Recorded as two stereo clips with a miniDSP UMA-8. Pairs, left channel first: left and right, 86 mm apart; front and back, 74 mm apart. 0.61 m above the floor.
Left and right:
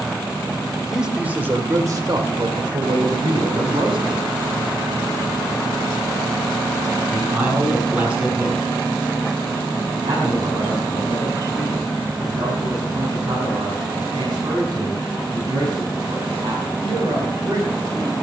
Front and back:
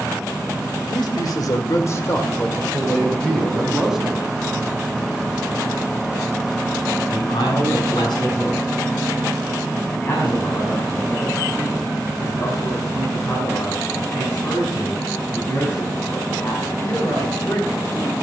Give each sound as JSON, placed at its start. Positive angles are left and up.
{"t": 0.9, "sound": "a man speaking", "azimuth_deg": -5, "distance_m": 1.7}
{"t": 7.1, "sound": "a man speaking", "azimuth_deg": -15, "distance_m": 6.0}
{"t": 9.9, "sound": "a man speaking", "azimuth_deg": -60, "distance_m": 5.5}
{"t": 16.8, "sound": "a woman speaking", "azimuth_deg": -55, "distance_m": 6.5}